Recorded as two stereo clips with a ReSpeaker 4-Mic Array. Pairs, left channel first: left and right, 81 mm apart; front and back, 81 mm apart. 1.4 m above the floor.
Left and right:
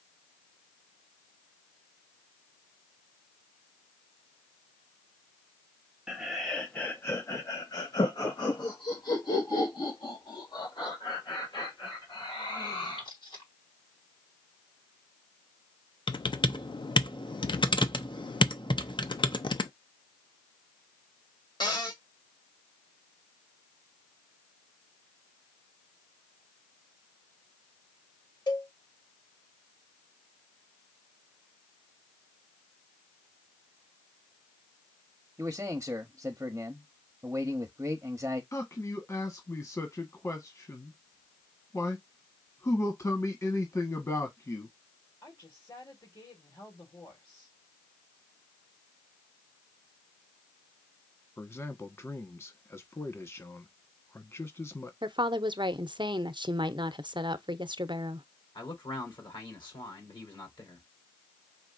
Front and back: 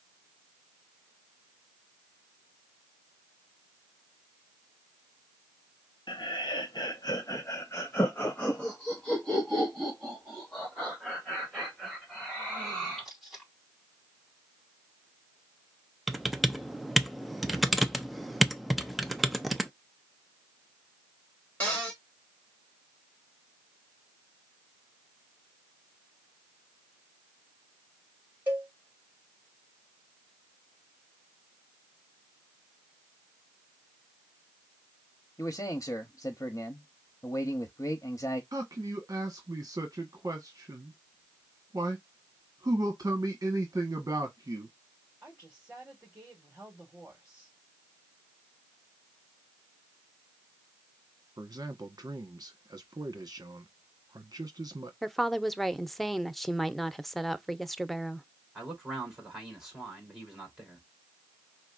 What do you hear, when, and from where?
6.1 s laughter: 10° right, 0.8 m; by 13.1 s 90° left, 3.5 m
13.1 s tape being pulled: 95° left, 4 m
16.1 s typing on a keyboard: 90° left, 0.6 m
21.6 s a cupboard door: 70° left, 2.5 m
28.5 s a cowbell: 110° left, 4 m
35.4 s a man speaking: 35° right, 0.9 m
38.5 s a man speaking: 140° left, 1.4 m
45.2 s a woman speaking: 105° left, 3.5 m
51.4 s a man speaking: 145° left, 1.2 m
55.0 s a woman speaking: 90° right, 0.6 m
58.5 s a man speaking: 100° left, 4.5 m